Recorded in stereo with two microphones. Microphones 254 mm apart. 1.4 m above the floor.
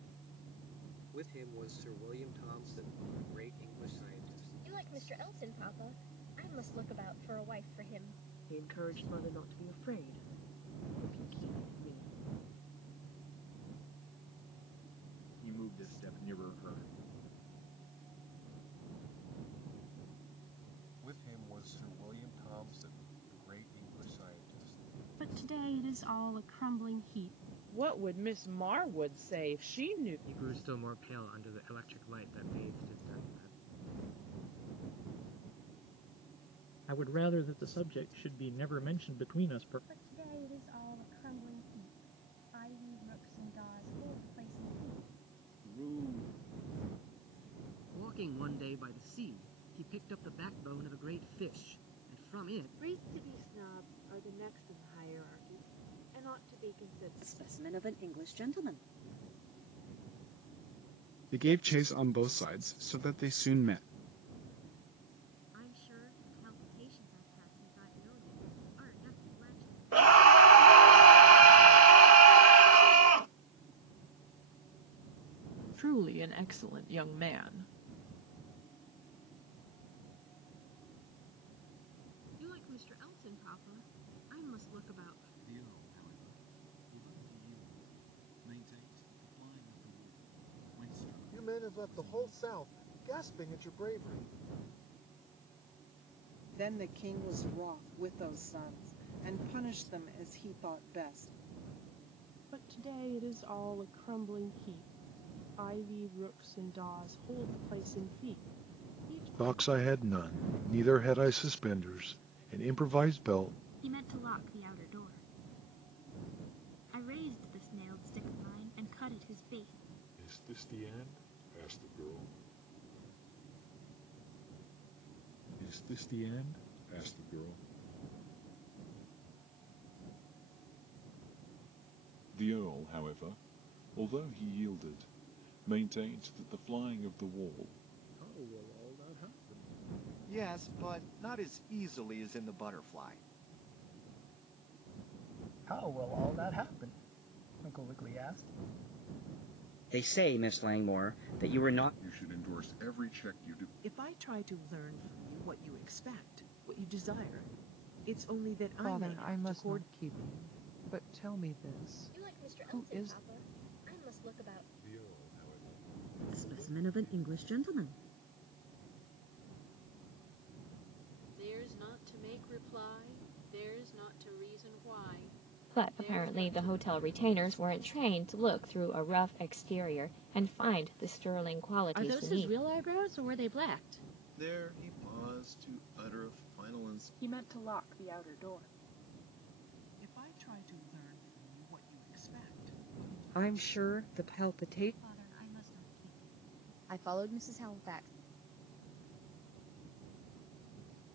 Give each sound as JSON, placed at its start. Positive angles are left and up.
{"t": 1.1, "sound": "a man speaking", "side_deg": -50}
{"t": 4.6, "sound": "a woman speaking", "side_deg": -40}
{"t": 8.5, "sound": "a woman speaking", "side_deg": 90}
{"t": 15.4, "sound": "a man speaking", "side_deg": 75}
{"t": 21.0, "sound": "a man speaking", "side_deg": -15}
{"t": 25.2, "sound": "a woman speaking", "side_deg": -65}
{"t": 27.7, "sound": "a woman speaking", "side_deg": -35}
{"t": 30.3, "sound": "a man speaking", "side_deg": -80}
{"t": 36.9, "sound": "a man speaking", "side_deg": 70}
{"t": 39.9, "sound": "a woman speaking", "side_deg": -45}
{"t": 45.6, "sound": "a man speaking", "side_deg": -15}
{"t": 47.9, "sound": "a man speaking", "side_deg": -85}
{"t": 52.8, "sound": "a woman speaking", "side_deg": -85}
{"t": 57.2, "sound": "a woman speaking", "side_deg": -45}
{"t": 61.3, "sound": "a man speaking", "side_deg": -55}
{"t": 65.5, "sound": "a woman speaking", "side_deg": -65}
{"t": 69.9, "sound": "a scream", "side_deg": -85}
{"t": 75.8, "sound": "a woman speaking", "side_deg": -70}
{"t": 82.4, "sound": "a woman speaking", "side_deg": -80}
{"t": 85.4, "sound": "a man speaking", "side_deg": -70}
{"t": 91.3, "sound": "a man speaking", "side_deg": 15}
{"t": 96.5, "sound": "a woman speaking", "side_deg": -40}
{"t": 102.5, "sound": "a woman speaking", "side_deg": -20}
{"t": 109.4, "sound": "a man speaking", "side_deg": 0}
{"t": 113.8, "sound": "a woman speaking", "side_deg": -60}
{"t": 120.2, "sound": "a man speaking", "side_deg": 5}
{"t": 125.6, "sound": "a man speaking", "side_deg": 50}
{"t": 132.3, "sound": "a man speaking", "side_deg": -30}
{"t": 138.2, "sound": "a man speaking", "side_deg": -30}
{"t": 140.3, "sound": "a man speaking", "side_deg": 5}
{"t": 145.7, "sound": "a man speaking", "side_deg": -5}
{"t": 149.9, "sound": "a man speaking", "side_deg": 50}
{"t": 152.0, "sound": "a man speaking", "side_deg": 70}
{"t": 153.8, "sound": "a woman speaking", "side_deg": -65}
{"t": 158.8, "sound": "a woman speaking", "side_deg": 0}
{"t": 162.1, "sound": "a woman speaking", "side_deg": -40}
{"t": 164.8, "sound": "a man speaking", "side_deg": 50}
{"t": 166.3, "sound": "a woman speaking", "side_deg": -75}
{"t": 171.4, "sound": "a woman speaking", "side_deg": -80}
{"t": 175.8, "sound": "a woman speaking", "side_deg": 25}
{"t": 181.9, "sound": "a woman speaking", "side_deg": -60}
{"t": 184.4, "sound": "a man speaking", "side_deg": -85}
{"t": 187.2, "sound": "a woman speaking", "side_deg": 15}
{"t": 190.0, "sound": "a woman speaking", "side_deg": -65}
{"t": 193.3, "sound": "a woman speaking", "side_deg": 45}
{"t": 195.0, "sound": "a woman speaking", "side_deg": -90}
{"t": 196.9, "sound": "a woman speaking", "side_deg": -10}